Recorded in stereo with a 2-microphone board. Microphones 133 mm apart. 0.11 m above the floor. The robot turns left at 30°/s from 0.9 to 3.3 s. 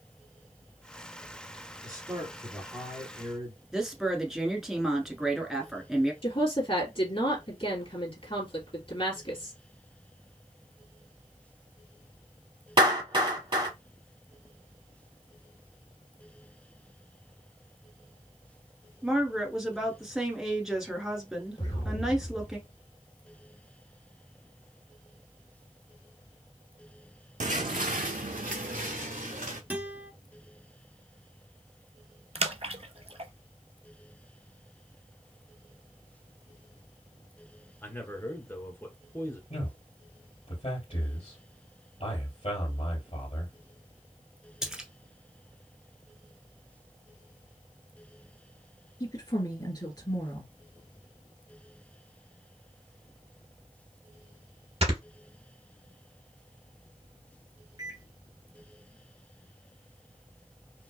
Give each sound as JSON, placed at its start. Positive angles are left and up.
{"t": 1.8, "sound": "a man speaking", "side_deg": -25, "distance_m": 1.7}
{"t": 3.7, "sound": "a woman speaking", "side_deg": 0, "distance_m": 1.1}
{"t": 6.2, "sound": "a woman speaking", "side_deg": 45, "distance_m": 2.0}
{"t": 12.8, "sound": "a clap", "side_deg": -35, "distance_m": 1.7}
{"t": 19.0, "sound": "a woman speaking", "side_deg": -5, "distance_m": 1.1}
{"t": 21.6, "sound": "an explosion", "side_deg": 50, "distance_m": 2.5}
{"t": 27.4, "sound": "footsteps", "side_deg": -65, "distance_m": 0.5}
{"t": 29.7, "sound": "a guitar", "side_deg": -10, "distance_m": 1.1}
{"t": 32.4, "sound": "a splash", "side_deg": -50, "distance_m": 0.6}
{"t": 37.8, "sound": "a man speaking", "side_deg": 20, "distance_m": 1.2}
{"t": 39.5, "sound": "a man speaking", "side_deg": 50, "distance_m": 2.5}
{"t": 44.6, "sound": "a splash", "side_deg": -5, "distance_m": 0.8}
{"t": 49.0, "sound": "a woman speaking", "side_deg": 30, "distance_m": 2.0}
{"t": 54.8, "sound": "snoring", "side_deg": -50, "distance_m": 2.5}
{"t": 57.8, "sound": "a microwave", "side_deg": -30, "distance_m": 1.0}